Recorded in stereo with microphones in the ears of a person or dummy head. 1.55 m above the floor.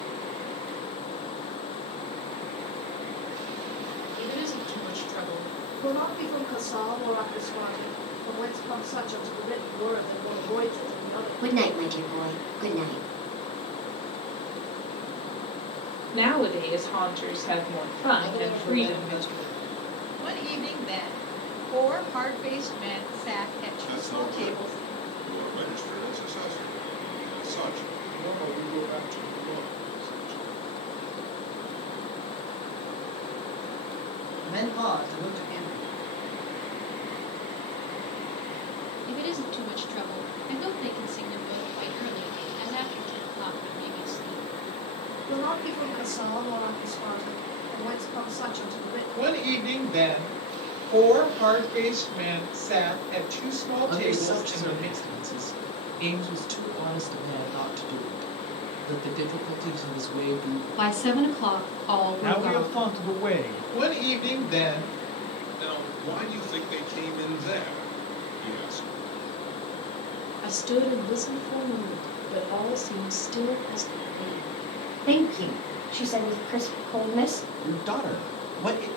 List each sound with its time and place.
4.2 s a woman speaking: 60° left (ahead or behind), 1.7 m
5.8 s a woman speaking: 50° left (ahead or behind), 0.5 m
11.4 s a woman speaking: 55° right (ahead or behind), 0.8 m
16.1 s a woman speaking: 25° left (ahead or behind), 1.0 m
18.2 s a man speaking: 40° left (ahead or behind), 0.7 m
20.2 s a woman speaking: centre (ahead or behind), 0.9 m
23.9 s a man speaking: 70° right (ahead or behind), 0.9 m
28.1 s a woman speaking: 50° right (ahead or behind), 0.6 m
34.4 s a man speaking: 10° left (ahead or behind), 0.8 m
39.1 s a woman speaking: 35° left (ahead or behind), 0.9 m
45.3 s a woman speaking: 30° left (ahead or behind), 1.2 m
49.1 s a woman speaking: 45° right (ahead or behind), 1.3 m
53.9 s a woman speaking: 80° right, 1.0 m
60.8 s a woman speaking: 35° left (ahead or behind), 0.9 m
62.2 s a man speaking: 5° left (ahead or behind), 0.5 m
63.7 s a woman speaking: 85° left, 1.3 m
65.6 s a man speaking: 50° left (ahead or behind), 0.9 m
70.4 s a woman speaking: 75° left (ahead or behind), 0.9 m
75.1 s a woman speaking: 10° left (ahead or behind), 1.1 m
77.6 s a man speaking: 10° left (ahead or behind), 0.6 m